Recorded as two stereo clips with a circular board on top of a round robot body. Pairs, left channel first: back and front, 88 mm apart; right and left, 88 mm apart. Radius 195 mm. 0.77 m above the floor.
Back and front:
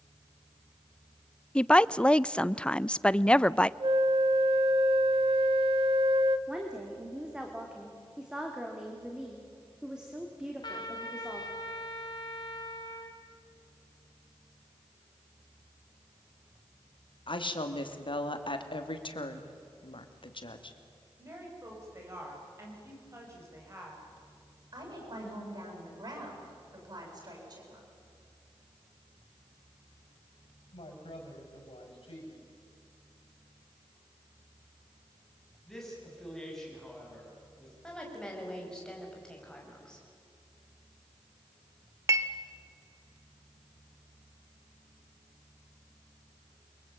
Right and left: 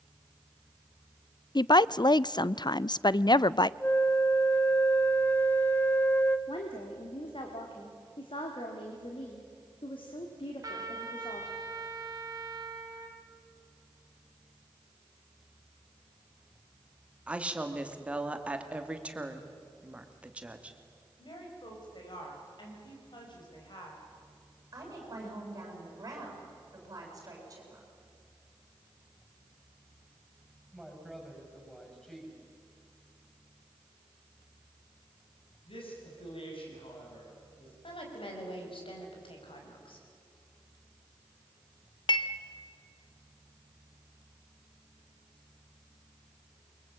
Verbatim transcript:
He bites legs sometimes, but he never bites. One day, when he was out walking, he saw a girl named Lily, who was so beautiful that he was all "I shall miss Bella at every turn," remarked the judge. Merry folks they are, and few pleasures they have. "I make my home down in the ground," replied Striped Chipmunk. My brother is a wise chief. This affiliation, however, is... I like the manly way you stand up and take hard knocks.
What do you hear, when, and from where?
1.6 s a woman speaking: 105° right, 0.6 m
3.8 s a flute: 25° right, 0.9 m
6.5 s a woman speaking: 80° right, 2.5 m
10.6 s a trumpet: 140° left, 2.5 m
17.3 s a woman speaking: 165° left, 2.5 m
21.2 s a woman speaking: 60° right, 6.5 m
24.7 s a woman speaking: 35° left, 7.5 m
30.7 s a woman speaking: 175° right, 6 m
35.6 s a man speaking: 95° right, 6 m
37.8 s a woman speaking: 100° right, 6 m
42.1 s dishes clattering: 60° right, 1.0 m